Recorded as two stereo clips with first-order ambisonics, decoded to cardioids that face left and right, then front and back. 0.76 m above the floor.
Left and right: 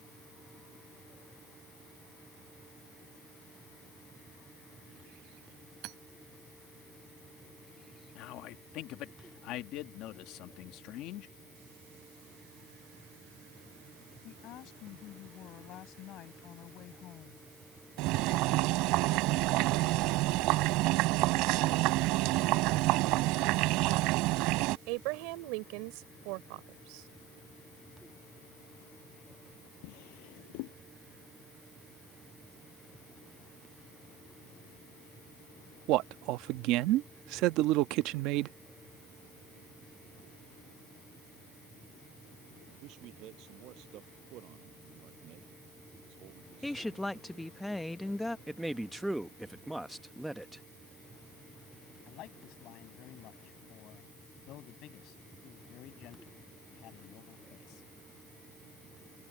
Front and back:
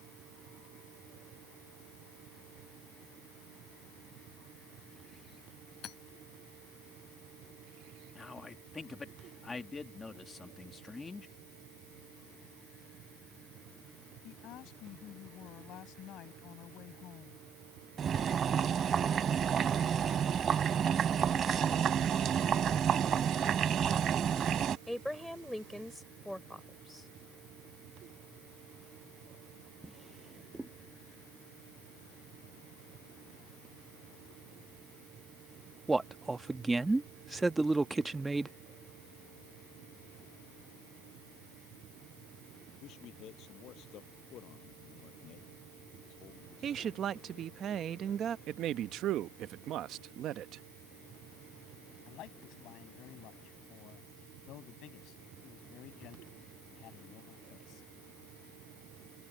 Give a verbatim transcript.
Now I think of it, I did notice something strange. He asked me who you were last night on our way home. Abraham Lincoln's forefathers. What, off again? Said the little kitchen maid. Wish we had some more stuff to put on it. He should like to be paid and go. It may be true. If it must, let it. I like this line very much, for though the biggest, he was very gentle and had a noble face.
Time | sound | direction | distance
5.8 | hammering | 55° right | ?
8.2 | a man speaking | 75° left | ?
14.2 | a woman speaking | 45° left | ?
18.0 | boiling | 115° right | ?
24.9 | a woman speaking | 90° right | ?
29.8 | a drawer | 95° left | ?
35.9 | a man speaking | 100° right | ?
42.8 | a man speaking | 50° right | ?
46.6 | a woman speaking | 175° left | ?
48.5 | a man speaking | 175° right | ?
52.1 | a man speaking | 45° left | ?